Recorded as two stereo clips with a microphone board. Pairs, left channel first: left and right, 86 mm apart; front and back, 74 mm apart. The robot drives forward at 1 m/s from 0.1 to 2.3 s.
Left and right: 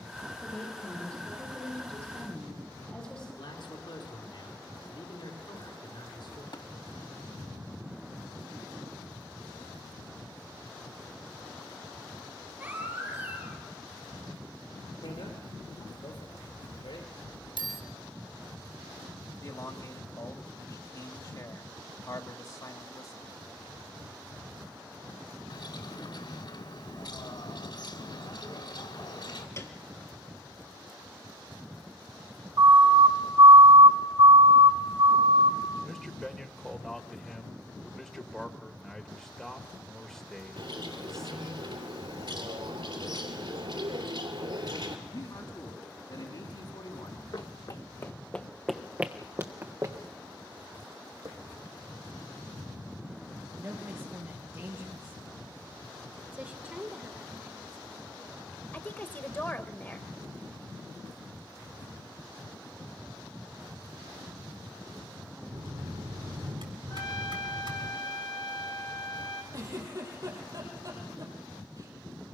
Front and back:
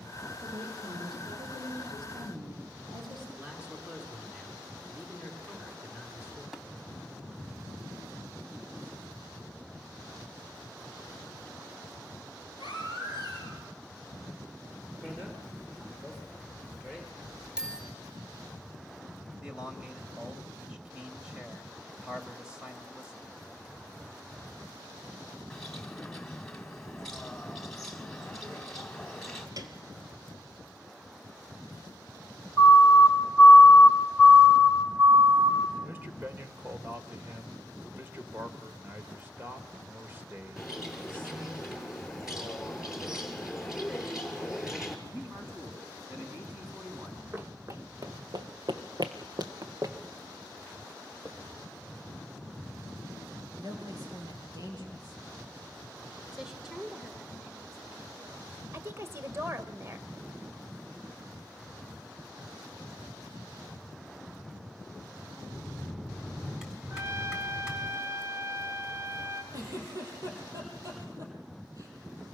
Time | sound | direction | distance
0.4 | a woman speaking | 165° left | 8 m
3.4 | a man speaking | 105° left | 5 m
6.5 | tapping | 95° left | 1.4 m
12.6 | a baby crying | 160° right | 4 m
15.0 | a bicycle bell | 100° left | 4.5 m
19.4 | a man speaking | 110° left | 2 m
25.5 | a bird | 85° left | 2.5 m
29.6 | a piano | 145° left | 1.8 m
32.6 | a siren | 90° right | 2 m
35.8 | a man speaking | 170° left | 1.4 m
40.6 | a bird | 95° right | 3 m
45.1 | a man speaking | 115° left | 4 m
47.3 | running footsteps | 120° left | 1.5 m
53.6 | a woman speaking | 155° right | 7 m
56.3 | a woman speaking | 115° right | 1.1 m
58.7 | a woman speaking | 150° left | 1.1 m
65.5 | a bell | 100° right | 4 m
66.9 | a trumpet | 130° left | 1.5 m
69.5 | a giggle | 135° right | 4.5 m